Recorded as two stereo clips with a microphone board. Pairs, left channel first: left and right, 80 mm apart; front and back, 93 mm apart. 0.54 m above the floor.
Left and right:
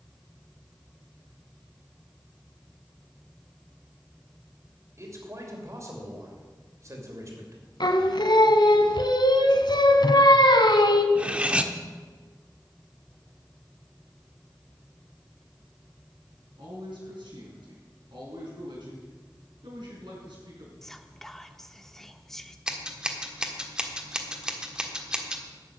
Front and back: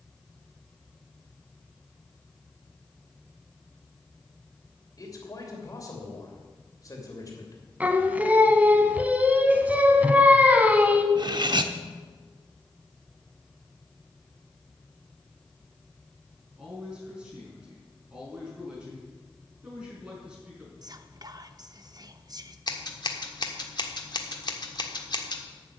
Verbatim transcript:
It's quite a possible one, said Sir Richmond. Uncle, please surprise. Always Christianity, always religion, though we should like to speak of... Sometimes the things you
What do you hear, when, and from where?
5.0 s a man speaking: 45° right, 2.5 m
7.8 s singing: 105° left, 0.9 m
11.2 s cutlery clinking: 160° right, 0.7 m
16.6 s a man speaking: 100° right, 5 m
20.8 s whispering: 175° left, 0.8 m
22.7 s scissors: 10° right, 1.4 m